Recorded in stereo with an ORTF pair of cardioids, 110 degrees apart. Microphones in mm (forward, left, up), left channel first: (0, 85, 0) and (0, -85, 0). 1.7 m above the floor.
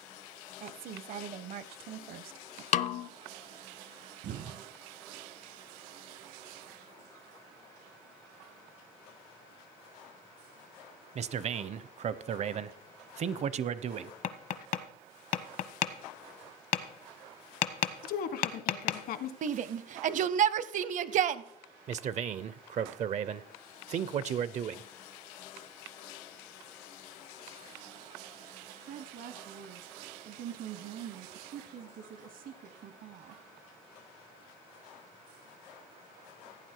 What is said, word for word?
at sea, Saturday, March twenty-first. Mister Vane, croaked the raven, think what you are doing. Did you ever have an acre like that, Miss Leaving, and you'll never see me again? Mister Vane, croaked the raven, think what you are doing. Fred's last words had been to enjoin her to keep his visit a secret from all.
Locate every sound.
0.6 s a woman speaking: 70° right, 1.1 m
2.7 s a snare drum: 50° left, 0.6 m
4.2 s an explosion: 65° right, 1.3 m
11.2 s a man speaking: 45° right, 0.7 m
14.2 s tapping: 60° left, 1.0 m
18.0 s a woman speaking: 70° left, 1.3 m
19.4 s a shout: 50° right, 0.8 m
21.9 s a man speaking: 50° right, 0.6 m
28.9 s a woman speaking: 60° right, 1.1 m